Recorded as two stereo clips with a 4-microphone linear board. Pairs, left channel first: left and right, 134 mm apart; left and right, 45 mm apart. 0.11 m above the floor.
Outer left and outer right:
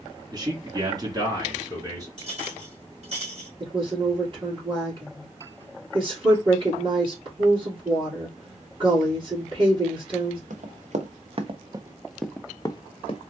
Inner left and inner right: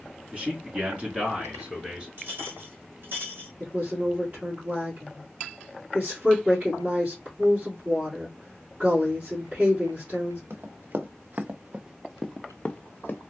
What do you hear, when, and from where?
0.3 s a man speaking: 30° right (ahead or behind), 1.6 m; by 2.1 s 25° right (ahead or behind), 1.9 m
2.2 s a clink: 50° right (ahead or behind), 2.5 m
3.6 s a woman speaking: 40° right (ahead or behind), 2.5 m
10.5 s running footsteps: 65° right (ahead or behind), 1.1 m; by 13.2 s 45° left (ahead or behind), 0.8 m